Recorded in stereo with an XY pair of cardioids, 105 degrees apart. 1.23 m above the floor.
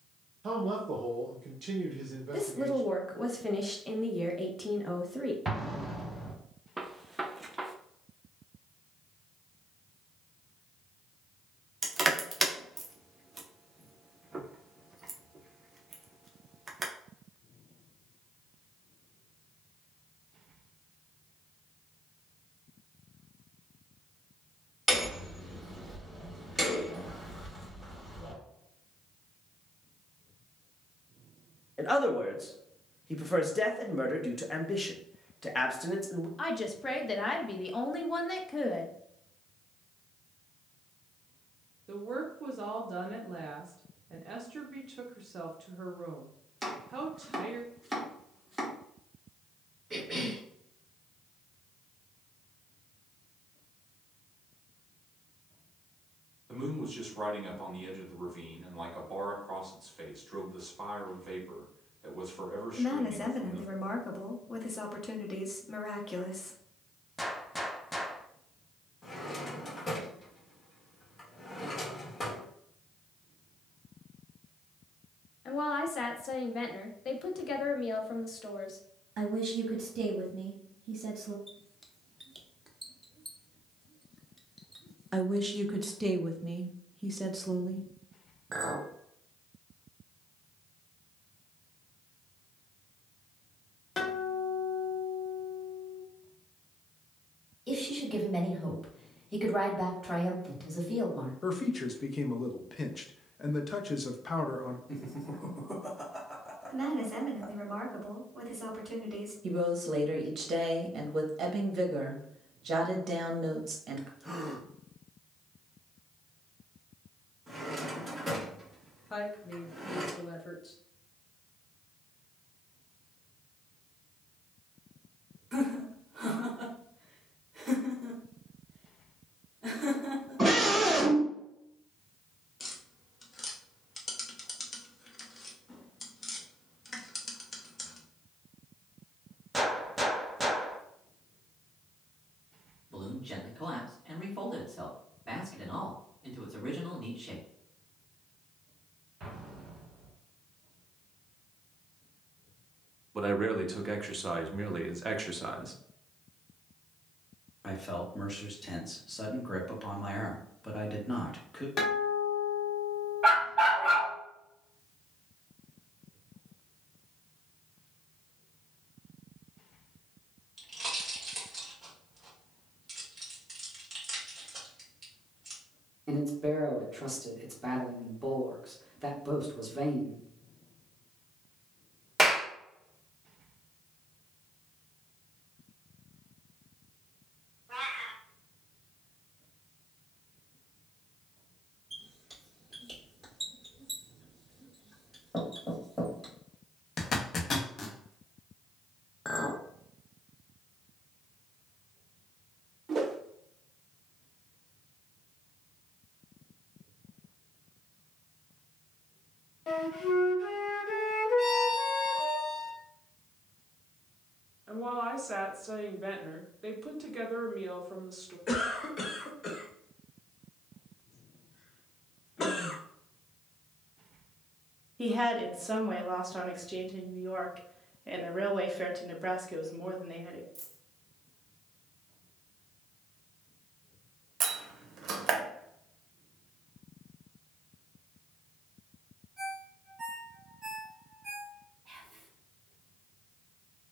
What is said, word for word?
Tom left the hole and continued his investigation. This little work was finished in the year eighteen oh three. In other words, he prefers death and murder due to ambition, to abstinence and... I just prayed that I'd be the only one that could. The work was all done at last, and Esther betook herself to her room. How tired... The moon was just riding up on the edge of the ravine, and like a bar across its face drove the spire of vapor that was forever streaming. The man is evidently remarkable, with his opportunities miraculous. And while I sat studying Ventnor, they put together a meal from the stores. I wish you could stay with me, he said slowly. I wish you could stay with me, he said slowly. If she should give him any hope, he could ride back triumphant as a field mark. Her features became a little pinched, and the touches of powder on... The man is eminently remarkable, with his opportunities. He rose later each day, and with ebbing vigor, jotted down notes and... Pike made useful efforts. Balloon gently collapsed and refolded itself, basket and all, into its original neat shape. But I rarely took exercise merely as exercise. I felt Mercer's tense, sudden grip upon my arm, but I did not. Could... In its barrow it trusted its battling bulwarks. That boast was vain. And while I sat studying Ventnor, they put together a meal from the store. He had in some way lost on exchange in New York, and the railway fare to Nebraska was more than they had.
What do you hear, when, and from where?
0.4 s a man speaking: 55° right, 0.6 m
2.3 s a woman speaking: straight ahead, 0.6 m
5.5 s an explosion: 15° right, 0.8 m
6.8 s a gunshot: 20° right, 0.5 m
11.8 s crushing: 30° right, 0.6 m
24.9 s hammering: straight ahead, 1.8 m
31.8 s a man speaking: 10° left, 0.7 m
36.4 s a woman speaking: 25° left, 0.6 m
41.9 s a woman speaking: 45° right, 0.5 m
46.6 s chopping: 5° right, 1.1 m
49.9 s a cough: 20° right, 1.4 m
56.5 s a man speaking: 30° right, 1.7 m
62.8 s a woman speaking: 30° left, 0.8 m
67.2 s a gunshot: 10° left, 0.5 m
69.0 s a drawer: 30° left, 1.0 m
75.5 s a woman speaking: 60° left, 0.7 m
79.2 s a woman speaking: 70° right, 0.8 m
81.5 s a squeak: 5° right, 0.5 m
85.1 s a woman speaking: 15° right, 0.6 m
88.5 s a clink: 55° right, 0.7 m
94.0 s a guitar: 40° left, 0.8 m
97.7 s a woman speaking: straight ahead, 1.9 m
101.4 s a man speaking: 35° left, 0.5 m
104.9 s laughter: straight ahead, 1.2 m
106.7 s a woman speaking: 5° right, 1.9 m
109.4 s a woman speaking: 55° right, 0.9 m
114.2 s a gasp: 5° right, 0.7 m
117.5 s a drawer: 20° right, 1.5 m
119.1 s a woman speaking: 25° left, 0.8 m
125.5 s laughter: 30° right, 1.2 m
130.4 s a scream: 10° right, 1.9 m
132.6 s tapping: 25° left, 0.7 m
139.5 s a gunshot: 15° right, 0.9 m
142.9 s a man speaking: 15° right, 1.6 m
149.2 s an explosion: 50° right, 1.4 m
153.2 s a man speaking: 30° right, 0.6 m
157.6 s a man speaking: 20° left, 0.9 m
161.8 s a guitar: 50° left, 0.9 m
163.2 s a dog barking: 35° right, 1.8 m
170.6 s a pop: 20° right, 1.5 m
176.1 s a man speaking: 15° right, 1.3 m
182.2 s a clap: 10° right, 1.5 m
187.7 s a cat meowing: 35° right, 1.6 m
191.9 s a squeak: 15° right, 1.9 m
195.3 s knocking: 10° left, 1.5 m
197.0 s a zipper: 50° left, 0.6 m
199.2 s a clink: 35° left, 0.5 m
202.9 s a whoosh: 45° right, 0.5 m
209.7 s a flute: 60° left, 0.6 m
211.4 s a violin: 30° left, 1.2 m
214.7 s a woman speaking: 25° right, 1.0 m
218.5 s a cough: 45° left, 1.0 m
225.0 s a woman speaking: 10° right, 1.0 m
230.6 s a dropped coin: 40° right, 2.0 m
234.4 s a door slam: 70° right, 0.6 m
239.4 s a ringtone: 20° right, 1.8 m
241.8 s whispering: 50° right, 1.2 m